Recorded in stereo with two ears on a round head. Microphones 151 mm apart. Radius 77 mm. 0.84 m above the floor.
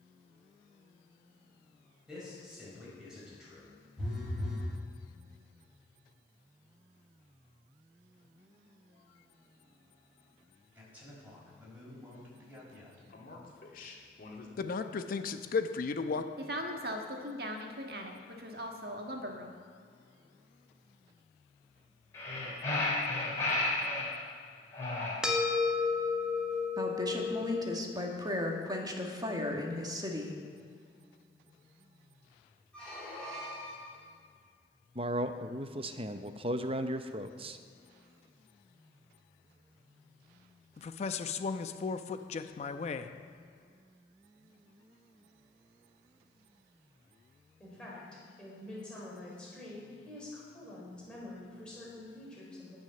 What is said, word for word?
This simply isn't true. At ten o'clock, Mamu won't be out yet. A marked fish. One of his... The doctor thinks it's good for you to walk... They found themselves looking down into an attic, which was also a lumber room. How Bishop Mellitus by prayer quenched a fire in his city. Tomorrow, a ruthless hand will close around your throats. The professor swung his four-foot jet my way. In fact, in Midsummer Night's Dream, he is called on his memory for certain features of the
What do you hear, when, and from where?
2.1 s a man speaking: 5° right (ahead or behind), 6 m
4.0 s a phone buzzing: 5° right (ahead or behind), 6 m
10.8 s a man speaking: 10° right (ahead or behind), 5.5 m
13.1 s a man speaking: 50° left (ahead or behind), 2.5 m
14.6 s a man speaking: 55° left (ahead or behind), 0.8 m
16.4 s a woman speaking: 65° right (ahead or behind), 1.6 m
22.1 s breathing: 15° left (ahead or behind), 4 m
25.2 s a bell: 5° right (ahead or behind), 1.1 m
26.8 s a woman speaking: 25° right (ahead or behind), 1.8 m
32.7 s a squeak: 10° left (ahead or behind), 5 m
35.0 s a man speaking: 35° right (ahead or behind), 0.6 m
40.8 s a man speaking: 40° left (ahead or behind), 0.7 m
47.6 s a woman speaking: 5° left (ahead or behind), 4 m